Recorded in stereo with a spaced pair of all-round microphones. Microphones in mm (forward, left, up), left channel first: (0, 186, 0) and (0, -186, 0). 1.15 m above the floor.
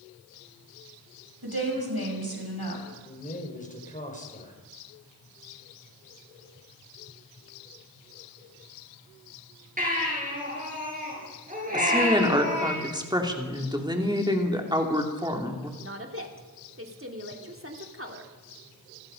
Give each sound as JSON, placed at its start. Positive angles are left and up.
{"t": 1.4, "sound": "a woman speaking", "side_deg": -85, "distance_m": 5.5}
{"t": 3.0, "sound": "a man speaking", "side_deg": 20, "distance_m": 5.0}
{"t": 9.8, "sound": "a baby crying", "side_deg": -20, "distance_m": 8.5}
{"t": 11.7, "sound": "a woman speaking", "side_deg": -10, "distance_m": 3.0}
{"t": 15.8, "sound": "a woman speaking", "side_deg": -35, "distance_m": 2.5}